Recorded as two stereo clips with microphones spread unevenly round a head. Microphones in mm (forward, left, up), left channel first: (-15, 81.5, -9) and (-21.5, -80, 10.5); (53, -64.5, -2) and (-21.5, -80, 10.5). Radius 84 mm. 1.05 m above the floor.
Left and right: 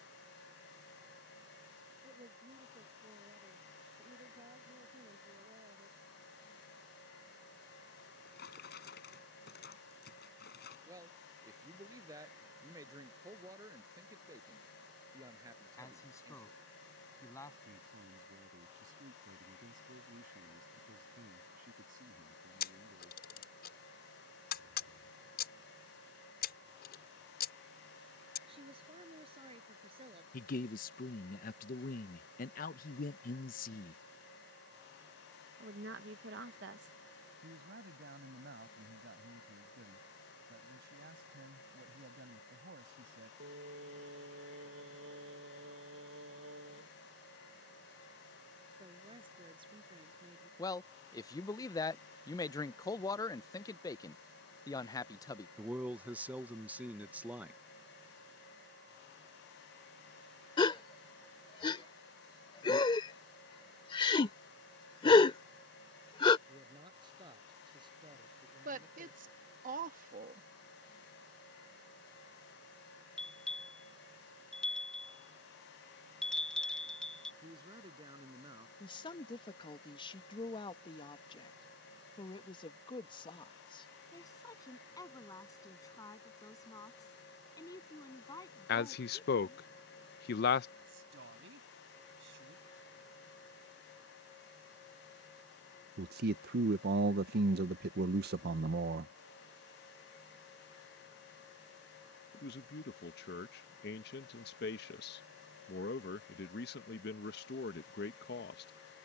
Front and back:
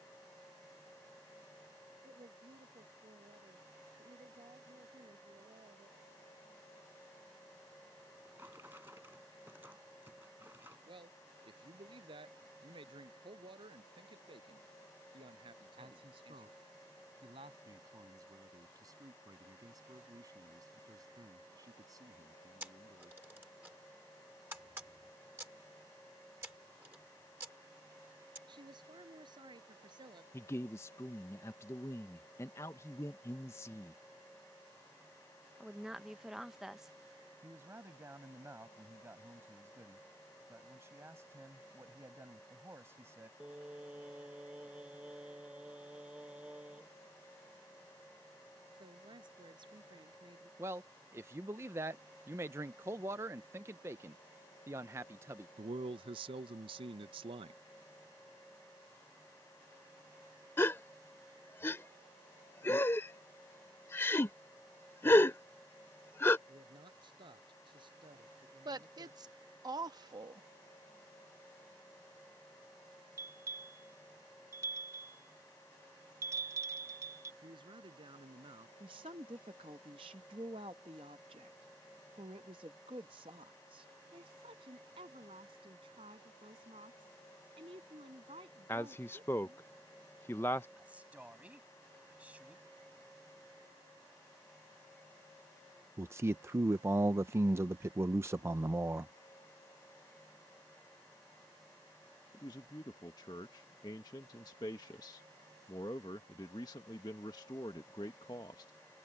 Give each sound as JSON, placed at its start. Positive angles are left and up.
{"t": 2.0, "sound": "a woman speaking", "azimuth_deg": -145}
{"t": 8.0, "sound": "a drawer", "azimuth_deg": 115}
{"t": 10.9, "sound": "a man speaking", "azimuth_deg": -160}
{"t": 15.8, "sound": "a man speaking", "azimuth_deg": 160}
{"t": 17.6, "sound": "a man speaking", "azimuth_deg": -130}
{"t": 22.6, "sound": "a camera shutter", "azimuth_deg": 115}
{"t": 28.5, "sound": "a woman speaking", "azimuth_deg": -150}
{"t": 30.3, "sound": "a man speaking", "azimuth_deg": 65}
{"t": 35.6, "sound": "a woman speaking", "azimuth_deg": -80}
{"t": 37.4, "sound": "a man speaking", "azimuth_deg": -110}
{"t": 43.4, "sound": "singing", "azimuth_deg": -95}
{"t": 48.8, "sound": "a woman speaking", "azimuth_deg": -150}
{"t": 50.6, "sound": "a man speaking", "azimuth_deg": 135}
{"t": 55.6, "sound": "a man speaking", "azimuth_deg": -175}
{"t": 60.6, "sound": "a gasp", "azimuth_deg": 55}
{"t": 66.5, "sound": "a man speaking", "azimuth_deg": -155}
{"t": 68.7, "sound": "a woman speaking", "azimuth_deg": -135}
{"t": 73.2, "sound": "a bell", "azimuth_deg": 180}
{"t": 77.4, "sound": "a man speaking", "azimuth_deg": -155}
{"t": 78.8, "sound": "a woman speaking", "azimuth_deg": 145}
{"t": 84.1, "sound": "a woman speaking", "azimuth_deg": 160}
{"t": 88.7, "sound": "a man speaking", "azimuth_deg": 80}
{"t": 90.8, "sound": "a man speaking", "azimuth_deg": -95}
{"t": 96.0, "sound": "a man speaking", "azimuth_deg": -110}
{"t": 102.3, "sound": "a man speaking", "azimuth_deg": 65}